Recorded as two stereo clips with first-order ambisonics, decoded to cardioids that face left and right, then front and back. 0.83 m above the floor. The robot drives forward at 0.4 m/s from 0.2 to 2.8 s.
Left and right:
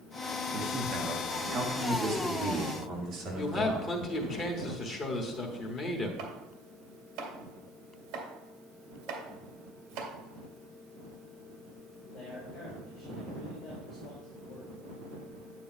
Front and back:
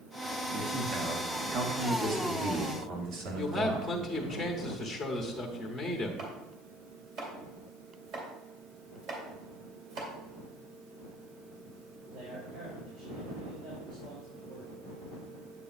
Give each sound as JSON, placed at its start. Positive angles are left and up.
{"t": 0.5, "sound": "a man speaking", "azimuth_deg": -120, "distance_m": 1.0}
{"t": 3.4, "sound": "a man speaking", "azimuth_deg": 85, "distance_m": 0.9}
{"t": 6.2, "sound": "chopping", "azimuth_deg": -130, "distance_m": 2.0}
{"t": 12.1, "sound": "a man speaking", "azimuth_deg": 135, "distance_m": 4.5}